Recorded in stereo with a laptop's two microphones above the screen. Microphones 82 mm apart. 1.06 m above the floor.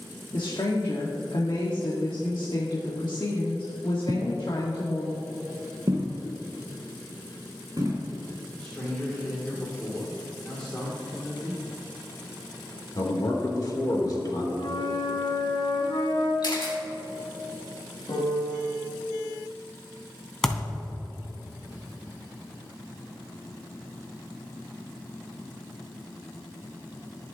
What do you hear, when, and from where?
0.3 s a woman speaking: 75° left (ahead or behind), 1.8 m
4.1 s footsteps: 45° right (ahead or behind), 3 m
8.5 s a man speaking: 10° left (ahead or behind), 3 m
12.9 s a man speaking: 55° left (ahead or behind), 3 m
14.6 s a flute: 80° left, 3 m
16.4 s a camera shutter: 65° left (ahead or behind), 2.5 m
18.1 s a piano: 70° left (ahead or behind), 2 m
20.4 s a thud: 5° left (ahead or behind), 2.5 m